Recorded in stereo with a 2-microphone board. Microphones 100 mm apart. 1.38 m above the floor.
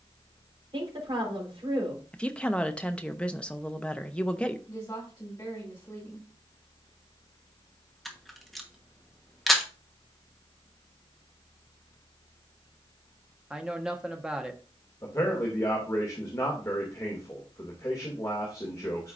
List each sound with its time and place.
0.7 s a woman speaking: 60° right (ahead or behind), 4 m
2.1 s a woman speaking: 10° left (ahead or behind), 0.8 m
4.7 s a woman speaking: 40° left (ahead or behind), 5 m
8.1 s a camera shutter: 5° left (ahead or behind), 1.2 m
13.5 s a woman speaking: 5° right (ahead or behind), 1.2 m
15.0 s a man speaking: 35° left (ahead or behind), 2 m